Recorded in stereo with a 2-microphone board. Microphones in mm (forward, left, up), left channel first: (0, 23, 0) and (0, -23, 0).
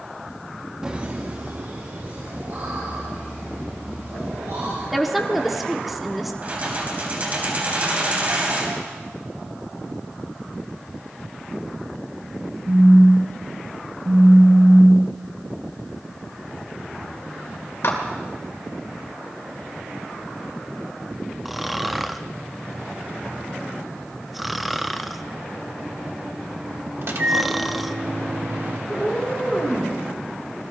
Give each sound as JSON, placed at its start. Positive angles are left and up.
{"t": 0.8, "sound": "laughter", "side_deg": -15, "distance_m": 0.7}
{"t": 4.9, "sound": "a woman speaking", "side_deg": 0, "distance_m": 1.5}
{"t": 6.4, "sound": "keys jangling", "side_deg": -35, "distance_m": 2.5}
{"t": 12.7, "sound": "a phone buzzing", "side_deg": -65, "distance_m": 3.5}
{"t": 17.8, "sound": "a clap", "side_deg": 70, "distance_m": 2.0}
{"t": 21.4, "sound": "snoring", "side_deg": 0, "distance_m": 0.6}
{"t": 27.0, "sound": "a microwave", "side_deg": -60, "distance_m": 1.5}
{"t": 28.9, "sound": "a cat meowing", "side_deg": -5, "distance_m": 6.5}